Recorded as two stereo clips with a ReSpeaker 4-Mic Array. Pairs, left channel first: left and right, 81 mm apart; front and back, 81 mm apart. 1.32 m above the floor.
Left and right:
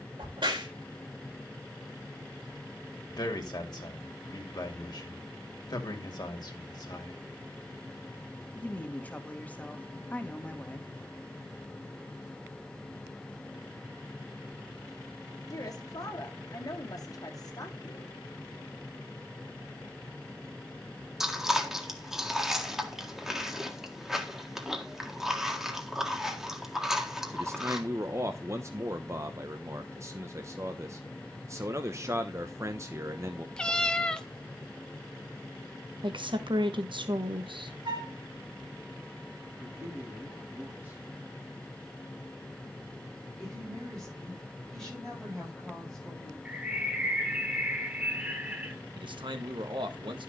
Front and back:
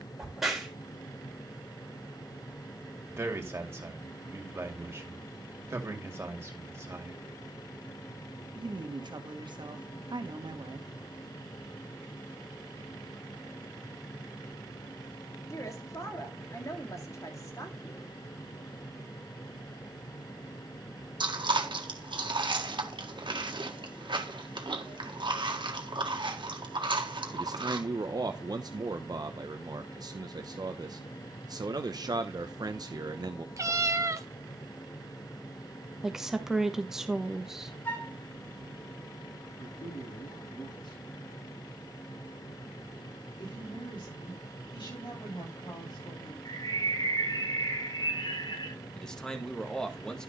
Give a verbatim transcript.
Very sad, sir, replied Yoshio, covering his eyes with a sigh. You needn't trouble yourself. I know my way. Dearest Clara, I know we mustn't try to stop you. It is time we were off once more, Bob, I remarked as soon as I saw this. So another shot at our friends here, and then we'll... Like separated souls. Repeatedly, yes. If you notice me, you should never have cause for me. It is time we were off once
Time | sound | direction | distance
0.2 | a crack | 95° right | 3.5 m
3.1 | a man speaking | 125° left | 2 m
8.6 | a woman speaking | 160° left | 1.7 m
15.5 | a woman speaking | 50° left | 2 m
21.2 | chewing | 175° right | 1.7 m
27.3 | a man speaking | 145° right | 0.8 m
33.6 | a cat meowing | 165° left | 0.8 m
36.0 | a woman speaking | 95° right | 1.1 m
37.9 | a flute | 65° right | 3.5 m
39.6 | a man speaking | 20° right | 9.5 m
43.4 | a woman speaking | 10° left | 7 m
46.5 | a bird | 20° right | 1.7 m
49.0 | a man speaking | 80° right | 1.7 m